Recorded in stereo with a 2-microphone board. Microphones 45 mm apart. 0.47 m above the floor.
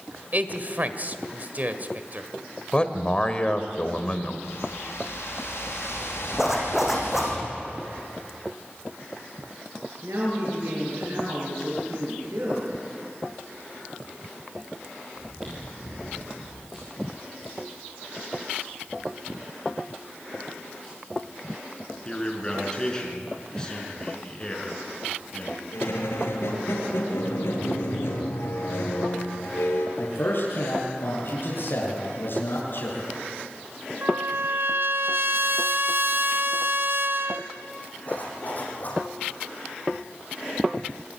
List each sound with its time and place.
0.3 s a man speaking: 45° right (ahead or behind), 1.8 m
2.7 s a man speaking: 20° left (ahead or behind), 2 m
4.4 s a whoosh: 85° left, 8 m
6.4 s a zipper: 10° right (ahead or behind), 6 m
10.0 s a woman speaking: 80° right, 9.5 m
15.2 s chewing: 15° right (ahead or behind), 10 m
22.1 s a man speaking: 15° left (ahead or behind), 5.5 m
25.7 s a squeak: 70° left (ahead or behind), 6 m
30.0 s a man speaking: 50° left (ahead or behind), 8 m
34.0 s a trumpet: 65° right (ahead or behind), 1.0 m
38.1 s a zipper: 35° left (ahead or behind), 7.5 m